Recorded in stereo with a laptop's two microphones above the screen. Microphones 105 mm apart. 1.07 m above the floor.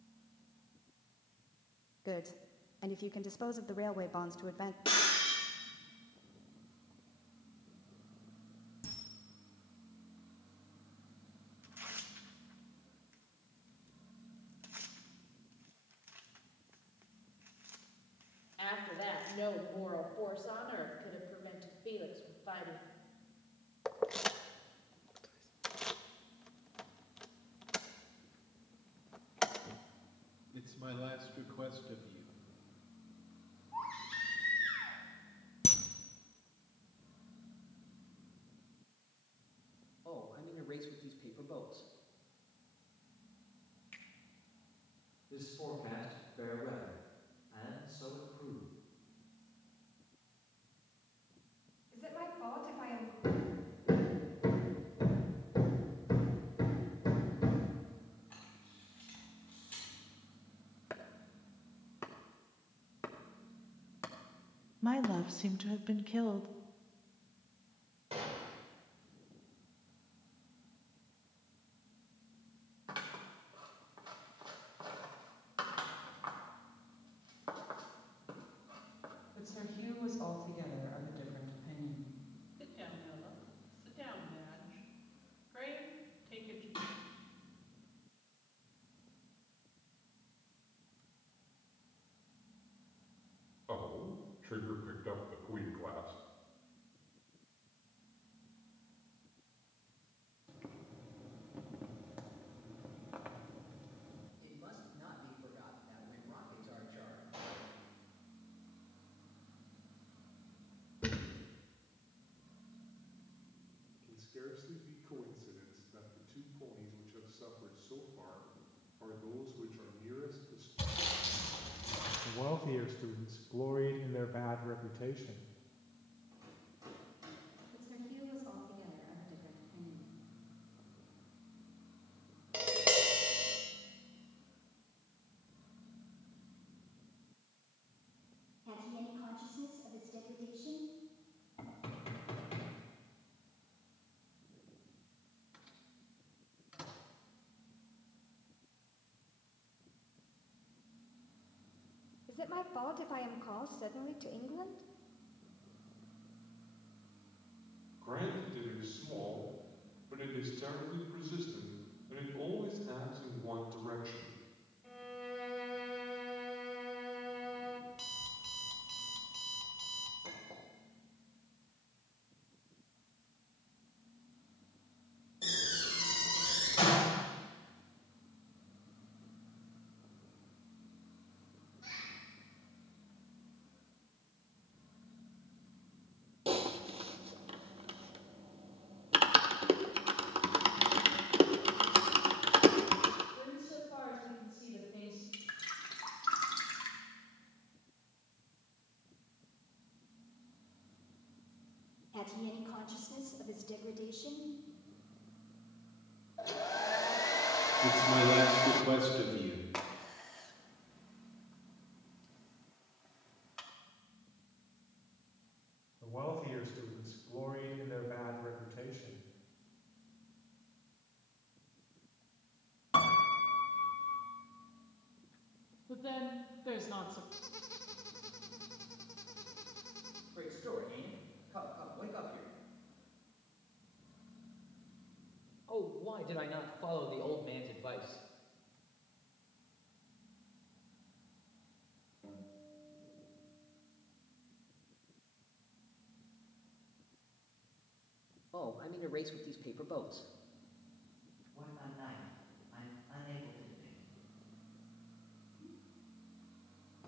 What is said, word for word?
Good. And if you can dispose of the railway bonds to advance... After that, no moral force on earth could have prevented Felix from fighting. It's my last request of you. Oh, I'm in a race with these paper boats. This forecast, fair weather, and so it proved. Is it my fault if I am... My love seemed to have been killed. But Sir Hugh was altogether of a different opinion. Sit down, Ella. Sit down, Madge. Graham, take it to me. Oh, Trigger picked up the Queen class. It must not be forgotten that when rockets are charged... It can scarcely be coincidence that the two ponies which have suffered so far are those which are nearest the... The wealthier students gloried in their bad reputation. But Sir Hugh was altogether of a different opinion. Had he any consciousness of its degradation? Is it my fault if I am called suddenly to England? Granted, it is small, but it is terribly persistent, and it always acts in one direction. Had he any consciousness of its degradation? It's my last request of you. The wealthier students gloried in their bad reputation. But then, there's not so... Great story, ain't it? Come, come, wake up here. Oh, why did I not follow the old man's advice? Oh, I'm in a race with these paper boats. What about night? I'm unable to depict.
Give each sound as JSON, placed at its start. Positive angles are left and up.
{"t": 2.0, "sound": "a woman speaking", "side_deg": 40, "distance_m": 0.6}
{"t": 4.8, "sound": "breaking glass", "side_deg": 55, "distance_m": 5.5}
{"t": 8.8, "sound": "a camera shutter", "side_deg": 25, "distance_m": 1.5}
{"t": 11.6, "sound": "tearing paper", "side_deg": -20, "distance_m": 0.6}
{"t": 18.6, "sound": "a woman speaking", "side_deg": 60, "distance_m": 2.5}
{"t": 23.9, "sound": "keys jangling", "side_deg": 5, "distance_m": 0.6}
{"t": 30.5, "sound": "a man speaking", "side_deg": -45, "distance_m": 1.1}
{"t": 33.7, "sound": "a baby crying", "side_deg": 10, "distance_m": 3.5}
{"t": 35.6, "sound": "a camera shutter", "side_deg": 85, "distance_m": 0.6}
{"t": 40.0, "sound": "a man speaking", "side_deg": 45, "distance_m": 1.5}
{"t": 43.9, "sound": "a finger snap", "side_deg": 20, "distance_m": 1.4}
{"t": 45.3, "sound": "a man speaking", "side_deg": 45, "distance_m": 4.0}
{"t": 51.9, "sound": "a woman speaking", "side_deg": 10, "distance_m": 8.0}
{"t": 53.2, "sound": "hammering", "side_deg": 40, "distance_m": 2.5}
{"t": 58.3, "sound": "a camera shutter", "side_deg": 15, "distance_m": 7.5}
{"t": 60.9, "sound": "chopping", "side_deg": 25, "distance_m": 0.8}
{"t": 64.8, "sound": "a woman speaking", "side_deg": -10, "distance_m": 1.0}
{"t": 68.1, "sound": "a gunshot", "side_deg": -75, "distance_m": 2.0}
{"t": 72.9, "sound": "scissors", "side_deg": -45, "distance_m": 1.3}
{"t": 79.3, "sound": "a woman speaking", "side_deg": 35, "distance_m": 6.0}
{"t": 82.6, "sound": "a woman speaking", "side_deg": 0, "distance_m": 6.0}
{"t": 86.8, "sound": "a snare drum", "side_deg": 50, "distance_m": 7.5}
{"t": 93.7, "sound": "a man speaking", "side_deg": -20, "distance_m": 4.0}
{"t": 100.5, "sound": "boiling", "side_deg": -15, "distance_m": 1.9}
{"t": 104.4, "sound": "a man speaking", "side_deg": -45, "distance_m": 5.0}
{"t": 107.3, "sound": "a gunshot", "side_deg": -75, "distance_m": 6.0}
{"t": 111.0, "sound": "a thud", "side_deg": 15, "distance_m": 1.8}
{"t": 114.0, "sound": "a man speaking", "side_deg": -30, "distance_m": 1.8}
{"t": 120.8, "sound": "sawing", "side_deg": 75, "distance_m": 3.5}
{"t": 122.2, "sound": "a man speaking", "side_deg": 40, "distance_m": 1.0}
{"t": 126.3, "sound": "a rattle", "side_deg": -40, "distance_m": 6.5}
{"t": 127.7, "sound": "a woman speaking", "side_deg": -60, "distance_m": 5.5}
{"t": 132.5, "sound": "tapping", "side_deg": -15, "distance_m": 1.7}
{"t": 138.7, "sound": "a woman speaking", "side_deg": -80, "distance_m": 3.0}
{"t": 141.6, "sound": "knocking", "side_deg": 70, "distance_m": 3.0}
{"t": 145.5, "sound": "a microwave", "side_deg": -15, "distance_m": 2.0}
{"t": 152.3, "sound": "a woman speaking", "side_deg": 50, "distance_m": 1.1}
{"t": 158.0, "sound": "a man speaking", "side_deg": -60, "distance_m": 4.0}
{"t": 164.8, "sound": "a violin", "side_deg": 0, "distance_m": 1.7}
{"t": 167.9, "sound": "an alarm clock", "side_deg": 0, "distance_m": 2.0}
{"t": 170.2, "sound": "a clink", "side_deg": -40, "distance_m": 3.0}
{"t": 175.4, "sound": "a door slam", "side_deg": 60, "distance_m": 3.5}
{"t": 181.8, "sound": "a bird", "side_deg": 45, "distance_m": 8.0}
{"t": 186.5, "sound": "typing on a keyboard", "side_deg": -70, "distance_m": 0.7}
{"t": 193.3, "sound": "a woman speaking", "side_deg": 75, "distance_m": 4.0}
{"t": 195.3, "sound": "dripping", "side_deg": 45, "distance_m": 2.0}
{"t": 202.1, "sound": "a woman speaking", "side_deg": 45, "distance_m": 3.5}
{"t": 206.4, "sound": "a hair dryer", "side_deg": 35, "distance_m": 0.6}
{"t": 207.8, "sound": "a man speaking", "side_deg": -75, "distance_m": 2.5}
{"t": 209.7, "sound": "a crack", "side_deg": 5, "distance_m": 1.8}
{"t": 216.0, "sound": "a man speaking", "side_deg": 25, "distance_m": 5.0}
{"t": 222.9, "sound": "a piano", "side_deg": 60, "distance_m": 1.6}
{"t": 225.9, "sound": "a woman speaking", "side_deg": 50, "distance_m": 1.1}
{"t": 227.3, "sound": "a squeak", "side_deg": 30, "distance_m": 0.5}
{"t": 230.3, "sound": "a man speaking", "side_deg": -55, "distance_m": 5.0}
{"t": 235.7, "sound": "a man speaking", "side_deg": 55, "distance_m": 1.6}
{"t": 242.2, "sound": "a guitar", "side_deg": 0, "distance_m": 8.0}
{"t": 248.5, "sound": "a man speaking", "side_deg": 45, "distance_m": 1.3}
{"t": 251.5, "sound": "a man speaking", "side_deg": -15, "distance_m": 7.0}
{"t": 255.6, "sound": "a pop", "side_deg": 10, "distance_m": 8.0}